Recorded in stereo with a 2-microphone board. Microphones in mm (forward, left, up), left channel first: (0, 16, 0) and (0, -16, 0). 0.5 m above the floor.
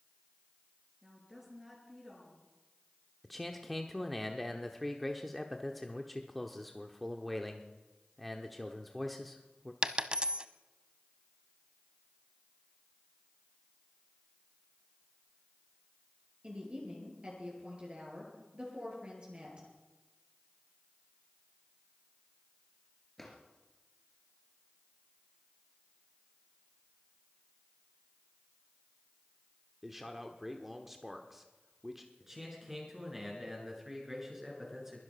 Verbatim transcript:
Now doesn't that beat all? The chant came to an end, and the three gracious epithets in which it closes were full of wailing, and the children's voices were... In the evening, at the appointed hour, the four friends met. They shot out great long sparks, which... The chant came to an end, and the three gracious epithets...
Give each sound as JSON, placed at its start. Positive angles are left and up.
{"t": 1.0, "sound": "a woman speaking", "side_deg": -10, "distance_m": 7.5}
{"t": 3.2, "sound": "a man speaking", "side_deg": 0, "distance_m": 1.1}
{"t": 9.8, "sound": "a dropped coin", "side_deg": -30, "distance_m": 0.7}
{"t": 16.4, "sound": "a woman speaking", "side_deg": -35, "distance_m": 8.0}
{"t": 23.2, "sound": "a drawer", "side_deg": 5, "distance_m": 3.5}
{"t": 29.8, "sound": "a man speaking", "side_deg": -5, "distance_m": 1.3}
{"t": 32.2, "sound": "a man speaking", "side_deg": -15, "distance_m": 6.0}